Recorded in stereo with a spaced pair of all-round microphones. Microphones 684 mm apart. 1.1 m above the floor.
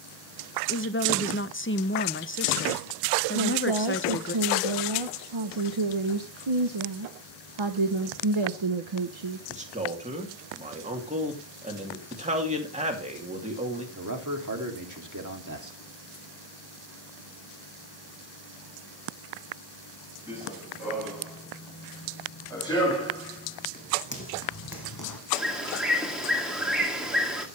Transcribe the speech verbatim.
Isabella did not seem more my sister. I was never excited to agree. Having to arrange things that had been invested in the country. Its daughter, my uncle, and an Italian abbé were the only... The rougher, harder natures get on best. That's him.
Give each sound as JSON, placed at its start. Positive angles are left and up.
{"t": 0.7, "sound": "a woman speaking", "side_deg": 20, "distance_m": 0.6}
{"t": 3.4, "sound": "a woman speaking", "side_deg": -45, "distance_m": 0.9}
{"t": 9.5, "sound": "a man speaking", "side_deg": -10, "distance_m": 2.5}
{"t": 13.9, "sound": "a man speaking", "side_deg": -25, "distance_m": 2.5}
{"t": 20.3, "sound": "running footsteps", "side_deg": -5, "distance_m": 5.0}
{"t": 25.3, "sound": "a bird", "side_deg": 0, "distance_m": 2.0}